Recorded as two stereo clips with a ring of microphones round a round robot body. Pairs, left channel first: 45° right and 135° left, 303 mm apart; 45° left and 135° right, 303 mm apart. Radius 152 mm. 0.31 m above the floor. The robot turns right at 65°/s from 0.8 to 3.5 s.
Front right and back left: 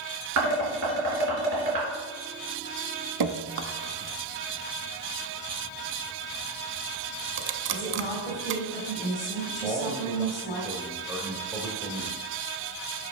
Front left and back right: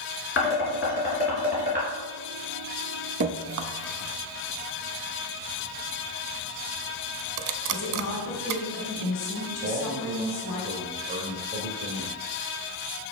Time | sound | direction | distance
0.4 | dishes clattering | 100° left | 3.5 m
3.2 | dripping | 170° left | 0.5 m
7.7 | a woman speaking | 30° left | 2.5 m
9.6 | a man speaking | 150° right | 1.0 m